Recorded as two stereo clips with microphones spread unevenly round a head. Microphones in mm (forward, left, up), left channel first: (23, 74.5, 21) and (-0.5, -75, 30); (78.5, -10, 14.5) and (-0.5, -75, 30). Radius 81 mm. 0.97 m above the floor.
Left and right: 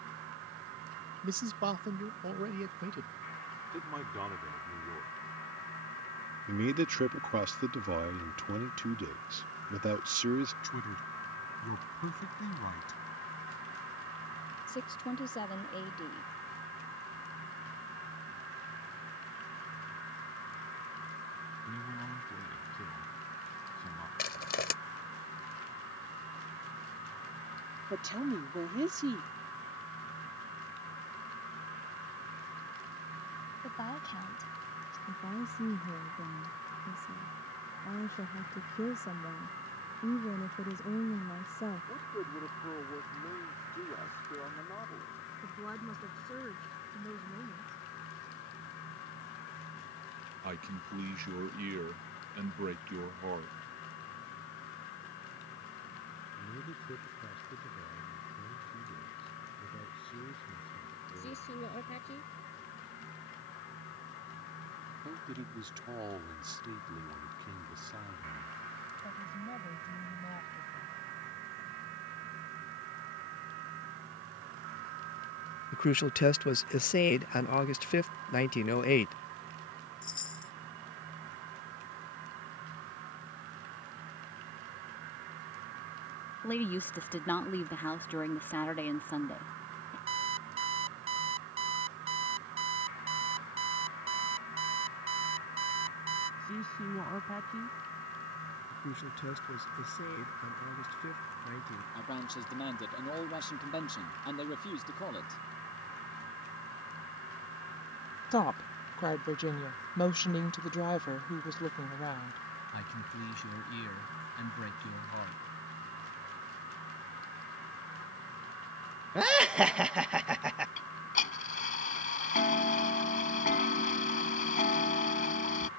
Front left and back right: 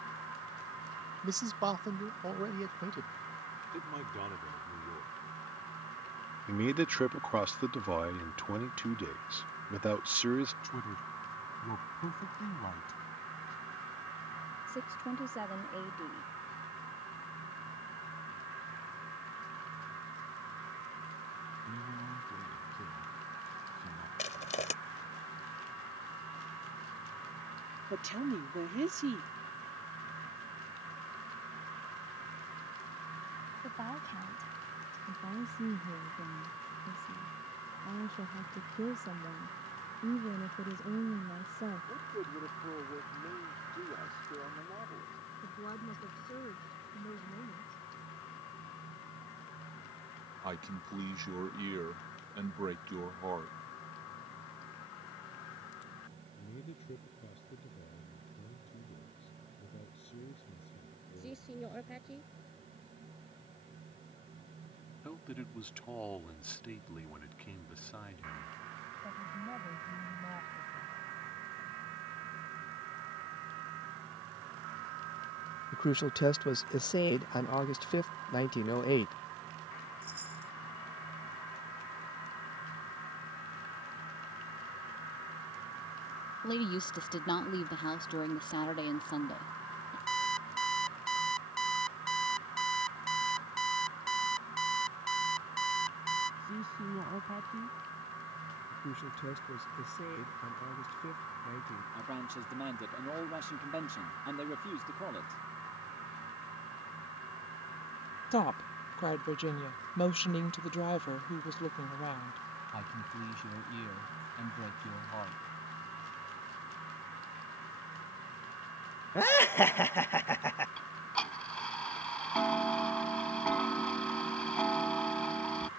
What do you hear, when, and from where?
1.2 s a man speaking: 90° right
3.7 s a man speaking: 175° right
6.5 s a man speaking: 65° right
10.6 s a man speaking: 90° left
14.7 s a woman speaking: 140° left
21.7 s a man speaking: 165° left
24.2 s crushing: 60° left
27.9 s a woman speaking: 165° right
33.6 s a woman speaking: 145° left
35.1 s a woman speaking: 150° left
41.9 s a man speaking: 155° left
45.4 s a woman speaking: 5° right
50.4 s a man speaking: 90° right
56.4 s a man speaking: 25° left
61.2 s a man speaking: 130° left
65.0 s a man speaking: 35° right
69.0 s a woman speaking: 140° left
75.7 s a man speaking: 75° left
80.0 s a chime: 140° left
86.4 s a woman speaking: 5° left
90.1 s an alarm clock: 50° right
96.4 s a man speaking: 165° left
98.7 s a man speaking: 75° left
101.9 s a man speaking: 140° left
108.3 s a woman speaking: 20° left
112.7 s a man speaking: 95° left
119.2 s laughter: 15° right
120.8 s ticking: 125° left